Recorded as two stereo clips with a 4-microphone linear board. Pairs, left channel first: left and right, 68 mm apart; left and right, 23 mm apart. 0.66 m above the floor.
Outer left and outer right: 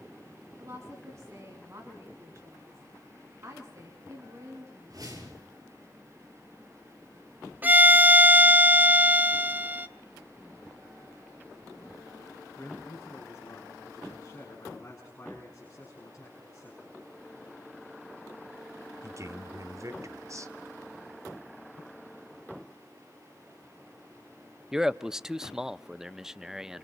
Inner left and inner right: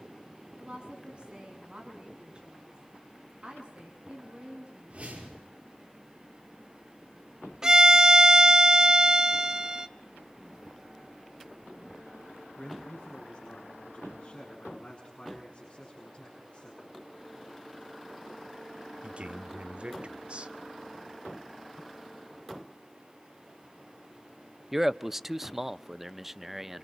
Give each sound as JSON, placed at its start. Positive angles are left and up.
{"t": 0.6, "sound": "a woman speaking", "side_deg": -45, "distance_m": 7.0}
{"t": 4.9, "sound": "a whoosh", "side_deg": -60, "distance_m": 6.5}
{"t": 7.6, "sound": "a violin", "side_deg": -25, "distance_m": 0.8}
{"t": 12.6, "sound": "a man speaking", "side_deg": 35, "distance_m": 8.5}
{"t": 19.0, "sound": "a man speaking", "side_deg": -50, "distance_m": 1.4}
{"t": 24.7, "sound": "a man speaking", "side_deg": -10, "distance_m": 0.6}